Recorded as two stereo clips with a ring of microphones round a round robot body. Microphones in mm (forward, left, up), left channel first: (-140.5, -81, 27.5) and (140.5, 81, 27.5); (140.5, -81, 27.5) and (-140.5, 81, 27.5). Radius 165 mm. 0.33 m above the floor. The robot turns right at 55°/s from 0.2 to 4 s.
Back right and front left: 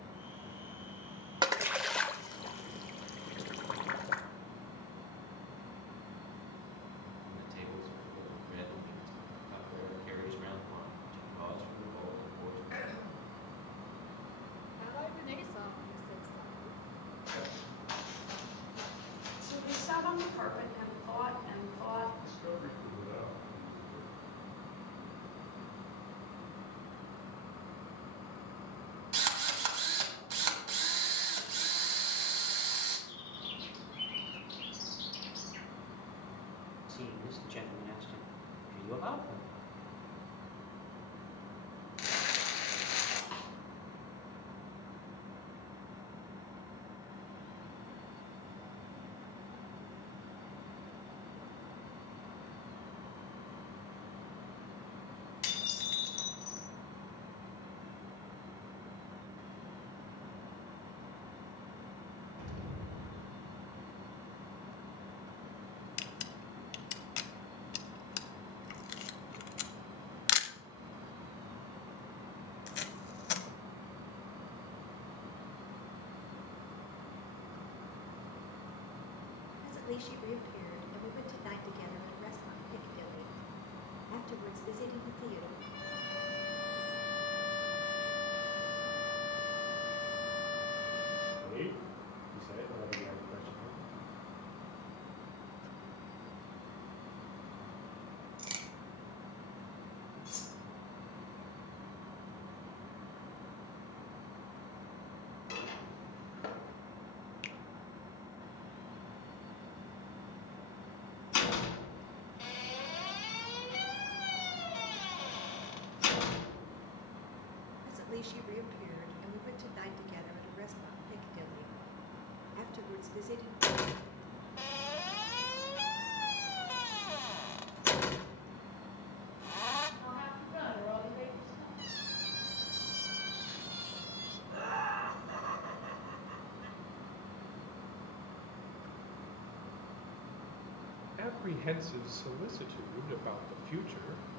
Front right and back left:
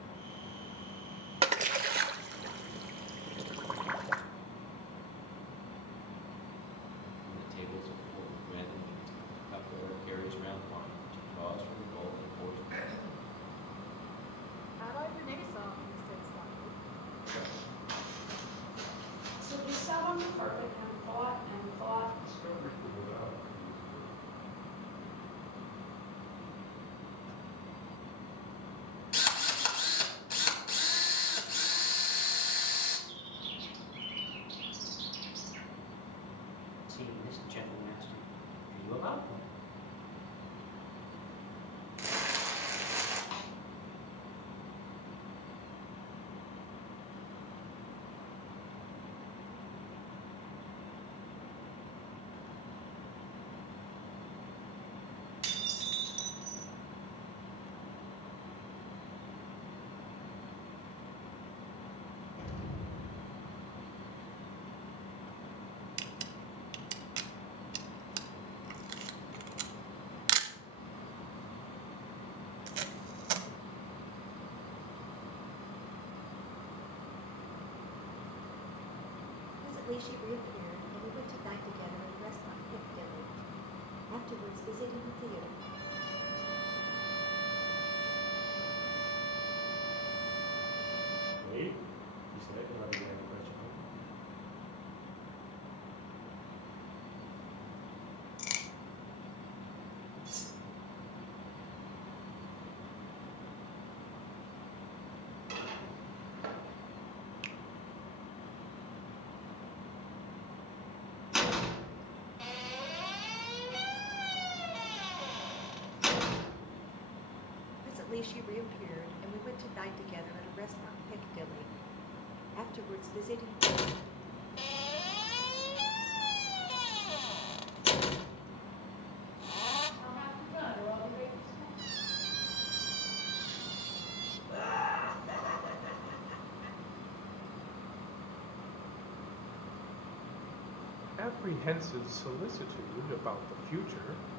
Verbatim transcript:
The table is full. Brandon Alfaro carries round one to pause for the ball in four twenty. Allied an ace off, he said softly. So we sat on the carpet and thought and thought. Discovery pulled it out. It was good. Seeing this, the gentleman asked him, "Are you a golfer?" Presently she reappeared, and they went to dine together at a restaurant in Piccadilly, afterwards visiting the theatre. "Wait," he said when I began to question him. Presently she reappeared, and we went to dine together at a restaurant in Piccadilly, afterwards visiting I'll have to run or I'll be late for school. Apprehensive solicitude about the future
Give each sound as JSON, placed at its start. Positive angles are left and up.
{"t": 1.4, "sound": "a splash", "azimuth_deg": 95, "distance_m": 0.8}
{"t": 7.3, "sound": "a man speaking", "azimuth_deg": 40, "distance_m": 3.0}
{"t": 12.7, "sound": "throat clearing", "azimuth_deg": -170, "distance_m": 5.0}
{"t": 14.8, "sound": "a woman speaking", "azimuth_deg": -105, "distance_m": 1.2}
{"t": 17.3, "sound": "footsteps", "azimuth_deg": -155, "distance_m": 3.5}
{"t": 19.4, "sound": "a woman speaking", "azimuth_deg": -140, "distance_m": 4.5}
{"t": 22.2, "sound": "a man speaking", "azimuth_deg": -95, "distance_m": 4.5}
{"t": 29.1, "sound": "a drill", "azimuth_deg": 30, "distance_m": 2.0}
{"t": 33.1, "sound": "a bird", "azimuth_deg": 145, "distance_m": 5.0}
{"t": 36.9, "sound": "a man speaking", "azimuth_deg": -65, "distance_m": 3.0}
{"t": 42.0, "sound": "crumpling", "azimuth_deg": -130, "distance_m": 1.5}
{"t": 43.3, "sound": "a snare drum", "azimuth_deg": -65, "distance_m": 1.5}
{"t": 55.4, "sound": "dishes clattering", "azimuth_deg": -170, "distance_m": 1.7}
{"t": 62.4, "sound": "an explosion", "azimuth_deg": 30, "distance_m": 3.5}
{"t": 66.0, "sound": "a camera shutter", "azimuth_deg": 180, "distance_m": 0.9}
{"t": 72.7, "sound": "tape being pulled", "azimuth_deg": 150, "distance_m": 1.0}
{"t": 79.6, "sound": "a woman speaking", "azimuth_deg": -145, "distance_m": 1.3}
{"t": 85.6, "sound": "a violin", "azimuth_deg": -135, "distance_m": 5.0}
{"t": 91.4, "sound": "a man speaking", "azimuth_deg": 115, "distance_m": 1.7}
{"t": 92.9, "sound": "a finger snap", "azimuth_deg": 35, "distance_m": 1.9}
{"t": 98.4, "sound": "a crack", "azimuth_deg": -45, "distance_m": 0.8}
{"t": 100.2, "sound": "cutlery clinking", "azimuth_deg": 180, "distance_m": 7.0}
{"t": 105.5, "sound": "dishes clattering", "azimuth_deg": 160, "distance_m": 4.0}
{"t": 107.4, "sound": "a finger snap", "azimuth_deg": 165, "distance_m": 0.8}
{"t": 111.3, "sound": "a door slam", "azimuth_deg": -120, "distance_m": 3.0}
{"t": 117.8, "sound": "a woman speaking", "azimuth_deg": 50, "distance_m": 1.3}
{"t": 123.6, "sound": "a door slam", "azimuth_deg": -75, "distance_m": 0.5}
{"t": 130.0, "sound": "a woman speaking", "azimuth_deg": -90, "distance_m": 2.5}
{"t": 131.8, "sound": "a squeak", "azimuth_deg": 110, "distance_m": 1.0}
{"t": 134.5, "sound": "laughter", "azimuth_deg": 20, "distance_m": 1.5}
{"t": 141.2, "sound": "a man speaking", "azimuth_deg": 75, "distance_m": 1.0}